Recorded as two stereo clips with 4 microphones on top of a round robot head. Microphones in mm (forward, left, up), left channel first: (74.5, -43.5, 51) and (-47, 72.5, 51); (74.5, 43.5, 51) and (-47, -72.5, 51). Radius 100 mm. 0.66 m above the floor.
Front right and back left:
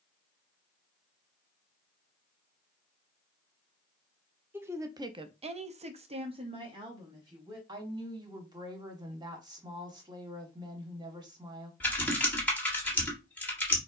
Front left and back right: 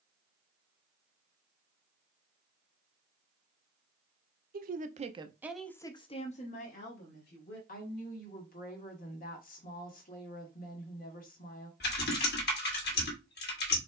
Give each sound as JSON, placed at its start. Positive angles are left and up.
{"t": 4.5, "sound": "a woman speaking", "azimuth_deg": -150, "distance_m": 0.9}
{"t": 7.7, "sound": "a woman speaking", "azimuth_deg": 75, "distance_m": 1.6}
{"t": 11.8, "sound": "typing on a keyboard", "azimuth_deg": 35, "distance_m": 1.8}